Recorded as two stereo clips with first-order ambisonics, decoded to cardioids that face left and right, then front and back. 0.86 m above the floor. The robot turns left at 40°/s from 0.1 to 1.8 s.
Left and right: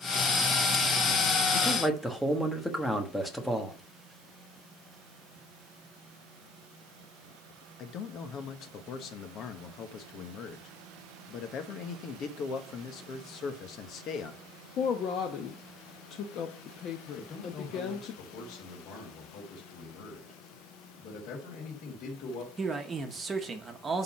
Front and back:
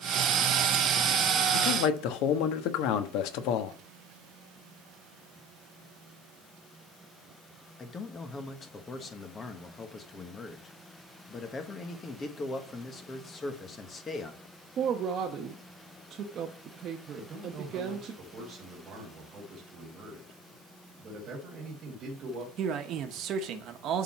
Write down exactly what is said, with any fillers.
I don't like the home under the ground best of all. I don't know how much the horse in the barn will help us to emerge, but if ever anything did go up from this Earth's surface and stay up... Poor Robin took up the paper and began to... the horse in the barn will help us to emerge, but if ever anything did go up... Here I am searching on all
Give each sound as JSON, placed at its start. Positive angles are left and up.
{"t": 1.5, "sound": "a man speaking", "azimuth_deg": 15, "distance_m": 1.3}
{"t": 7.8, "sound": "a man speaking", "azimuth_deg": 65, "distance_m": 1.3}
{"t": 14.8, "sound": "a woman speaking", "azimuth_deg": 130, "distance_m": 1.0}
{"t": 17.1, "sound": "a man speaking", "azimuth_deg": 120, "distance_m": 4.0}
{"t": 22.6, "sound": "a man speaking", "azimuth_deg": -155, "distance_m": 1.1}